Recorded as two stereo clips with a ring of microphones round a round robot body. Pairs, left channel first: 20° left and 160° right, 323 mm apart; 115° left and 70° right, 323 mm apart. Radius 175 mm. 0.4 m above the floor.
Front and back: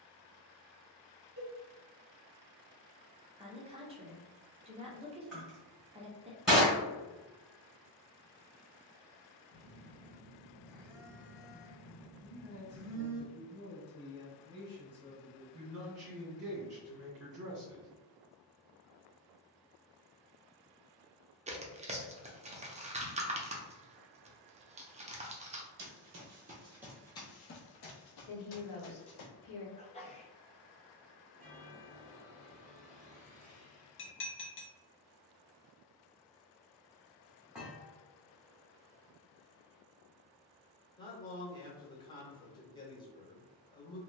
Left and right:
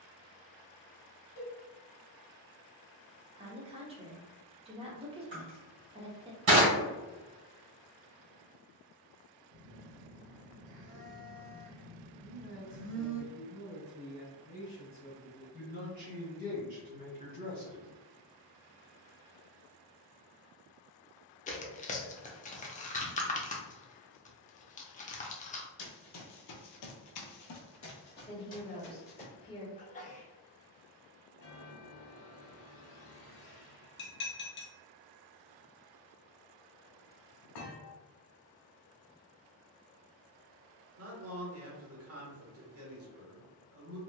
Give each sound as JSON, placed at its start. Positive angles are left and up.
{"t": 1.4, "sound": "a cowbell", "azimuth_deg": 140, "distance_m": 0.9}
{"t": 3.4, "sound": "a woman speaking", "azimuth_deg": -115, "distance_m": 0.8}
{"t": 5.3, "sound": "crushing", "azimuth_deg": -70, "distance_m": 1.6}
{"t": 9.5, "sound": "a phone buzzing", "azimuth_deg": -55, "distance_m": 1.0}
{"t": 12.2, "sound": "a man speaking", "azimuth_deg": 70, "distance_m": 1.5}
{"t": 15.5, "sound": "a man speaking", "azimuth_deg": -130, "distance_m": 1.9}
{"t": 21.5, "sound": "tearing paper", "azimuth_deg": 155, "distance_m": 0.6}
{"t": 25.8, "sound": "running footsteps", "azimuth_deg": 165, "distance_m": 0.8}
{"t": 28.3, "sound": "a woman speaking", "azimuth_deg": 40, "distance_m": 1.6}
{"t": 29.8, "sound": "a sneeze", "azimuth_deg": 75, "distance_m": 0.9}
{"t": 31.4, "sound": "a chime", "azimuth_deg": 145, "distance_m": 1.1}
{"t": 34.0, "sound": "dishes clattering", "azimuth_deg": 65, "distance_m": 0.8}
{"t": 37.5, "sound": "a thud", "azimuth_deg": 115, "distance_m": 0.9}
{"t": 41.0, "sound": "a man speaking", "azimuth_deg": -50, "distance_m": 1.2}